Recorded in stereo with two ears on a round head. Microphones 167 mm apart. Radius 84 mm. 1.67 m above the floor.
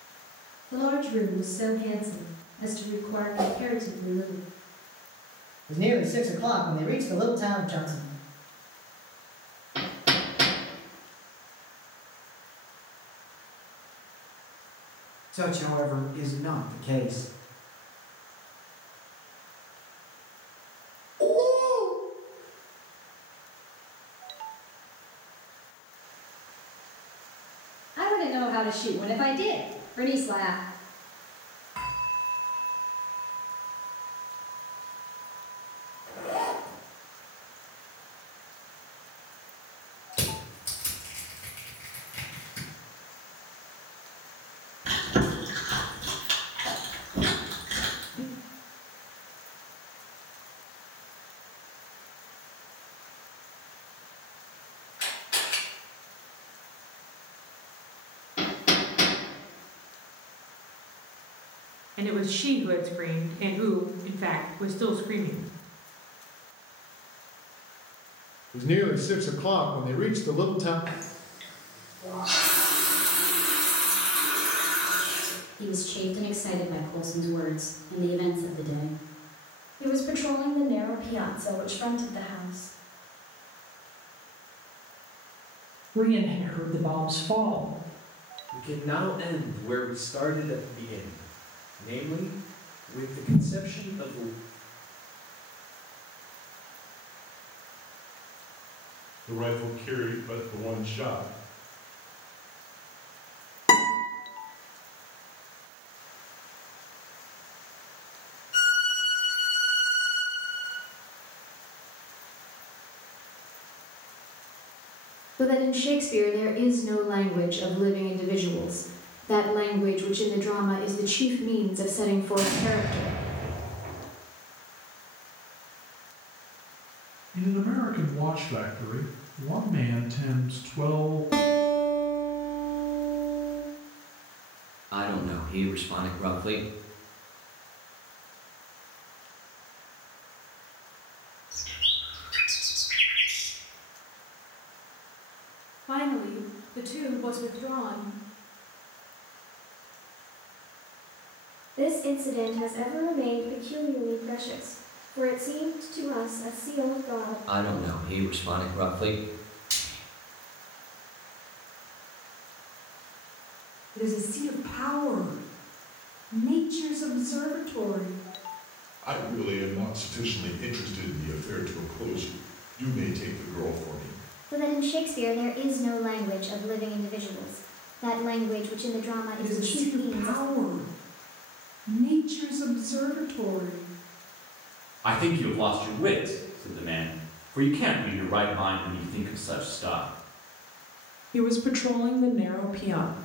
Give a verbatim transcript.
The large room was so handsome as to require comparatively little. It was nearly six o'clock when they reached the little town of Johnsonville. Such, however, is not the case. I wouldn't know how to shoot one if I did. Bernice laughed. And it was she who had screamed, and who, in fact, was still screaming. It was nearly six o'clock when they reached the little town. He was chafed and excited by Coulson's words and the events of the day. He was patrolling the narrow piazza which fronted the house. Brian had heard the bombs fall. We can now end where we started at the beginning. Namely, with the conception of the, the rifle carried but the one shot. So that in Shakespeare there is no language of living individuals. That language which in the drama is the chief means of setting forth character. In an American watch factory, one man tends twelve... I don't know, he responded gruffly. Finally, the tube was withdrawn. This incident has ever remained peculiarly precious, for it seemed to us a seal of God. I don't know, he responded gruffly. It is a seat of power, nature's observatory. I really am not sufficiently interested in the affair to oppose you. You may take the girl for me. So that in Shakespeare there is no language of living individuals. That language which in the drama is the chief means of power. Nature's observatory. I think you have lost your wits, said the man, for you can't be in your right mind when you think of such stuff. He was patrolling the narrow piazza.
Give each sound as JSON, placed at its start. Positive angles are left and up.
{"t": 0.7, "sound": "a woman speaking", "side_deg": 50, "distance_m": 1.8}
{"t": 3.4, "sound": "a whoosh", "side_deg": -20, "distance_m": 0.5}
{"t": 5.7, "sound": "a man speaking", "side_deg": -20, "distance_m": 1.5}
{"t": 9.8, "sound": "hammering", "side_deg": -35, "distance_m": 1.1}
{"t": 15.3, "sound": "a man speaking", "side_deg": 70, "distance_m": 1.2}
{"t": 21.2, "sound": "a bird", "side_deg": -45, "distance_m": 0.8}
{"t": 28.0, "sound": "a woman speaking", "side_deg": 60, "distance_m": 1.3}
{"t": 31.8, "sound": "a bell", "side_deg": -25, "distance_m": 0.5}
{"t": 36.1, "sound": "a zipper", "side_deg": 30, "distance_m": 0.6}
{"t": 40.1, "sound": "crushing", "side_deg": 15, "distance_m": 1.3}
{"t": 44.9, "sound": "chewing", "side_deg": -40, "distance_m": 0.7}
{"t": 48.1, "sound": "breathing", "side_deg": 65, "distance_m": 1.2}
{"t": 55.0, "sound": "a camera shutter", "side_deg": 70, "distance_m": 1.8}
{"t": 58.4, "sound": "hammering", "side_deg": 45, "distance_m": 1.2}
{"t": 62.0, "sound": "a woman speaking", "side_deg": -65, "distance_m": 0.5}
{"t": 68.5, "sound": "a man speaking", "side_deg": 35, "distance_m": 0.5}
{"t": 70.9, "sound": "a running tap", "side_deg": 0, "distance_m": 0.6}
{"t": 75.6, "sound": "a woman speaking", "side_deg": 75, "distance_m": 1.4}
{"t": 79.8, "sound": "a woman speaking", "side_deg": 65, "distance_m": 1.6}
{"t": 86.0, "sound": "a woman speaking", "side_deg": -35, "distance_m": 0.6}
{"t": 88.5, "sound": "a man speaking", "side_deg": 35, "distance_m": 1.0}
{"t": 93.3, "sound": "a thud", "side_deg": -15, "distance_m": 1.3}
{"t": 99.3, "sound": "a man speaking", "side_deg": 5, "distance_m": 1.2}
{"t": 103.7, "sound": "a guitar", "side_deg": 20, "distance_m": 1.1}
{"t": 108.5, "sound": "a violin", "side_deg": 45, "distance_m": 0.9}
{"t": 115.4, "sound": "a woman speaking", "side_deg": 10, "distance_m": 0.8}
{"t": 122.4, "sound": "an explosion", "side_deg": -40, "distance_m": 0.5}
{"t": 127.3, "sound": "a man speaking", "side_deg": -55, "distance_m": 1.3}
{"t": 131.3, "sound": "a guitar", "side_deg": 5, "distance_m": 0.6}
{"t": 134.9, "sound": "a man speaking", "side_deg": -45, "distance_m": 0.5}
{"t": 141.5, "sound": "a bird", "side_deg": 65, "distance_m": 1.9}
{"t": 145.9, "sound": "a woman speaking", "side_deg": 35, "distance_m": 0.7}
{"t": 151.8, "sound": "a woman speaking", "side_deg": -50, "distance_m": 0.8}
{"t": 157.5, "sound": "a man speaking", "side_deg": -30, "distance_m": 0.6}
{"t": 159.7, "sound": "frying", "side_deg": -20, "distance_m": 1.6}
{"t": 163.9, "sound": "a woman speaking", "side_deg": 15, "distance_m": 1.3}
{"t": 169.0, "sound": "a man speaking", "side_deg": -5, "distance_m": 0.9}
{"t": 174.5, "sound": "a woman speaking", "side_deg": 10, "distance_m": 0.5}
{"t": 179.4, "sound": "a woman speaking", "side_deg": -55, "distance_m": 0.7}
{"t": 185.0, "sound": "a man speaking", "side_deg": -30, "distance_m": 1.4}
{"t": 191.3, "sound": "a woman speaking", "side_deg": 55, "distance_m": 0.5}